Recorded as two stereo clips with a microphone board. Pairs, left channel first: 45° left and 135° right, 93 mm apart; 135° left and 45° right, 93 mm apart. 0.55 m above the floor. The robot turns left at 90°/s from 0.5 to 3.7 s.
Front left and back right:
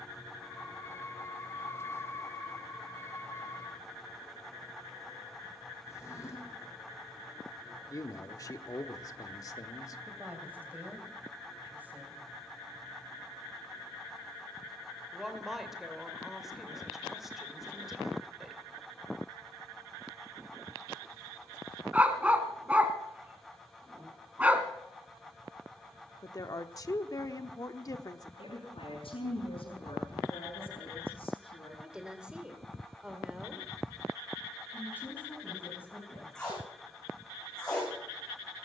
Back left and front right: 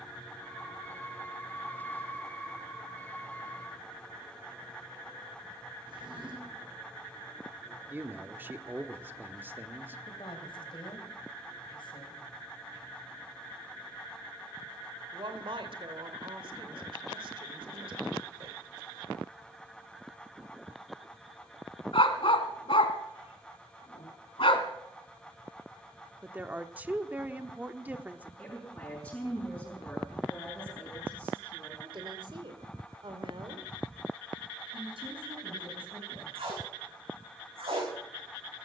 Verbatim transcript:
You know, she always finds things. Goodbye, Missus Deal, I said. One might go on asking such questions indefinitely. But there are two very important differences. It required ten years of work before I was able to secure my denunciation. Oh no? I'm just a little surprised.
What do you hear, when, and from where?
5.9 s a drawer: 15° right, 7.5 m
7.9 s a man speaking: 15° left, 1.0 m
10.1 s a woman speaking: 155° left, 3 m
15.1 s a woman speaking: 45° right, 2 m
21.9 s a dog barking: 150° left, 1.4 m
26.2 s a woman speaking: 20° left, 0.9 m
28.4 s a woman speaking: 55° left, 7.5 m
31.8 s a woman speaking: 55° right, 2 m
34.7 s a woman speaking: 25° right, 5 m
36.4 s tape being pulled: 35° right, 7.5 m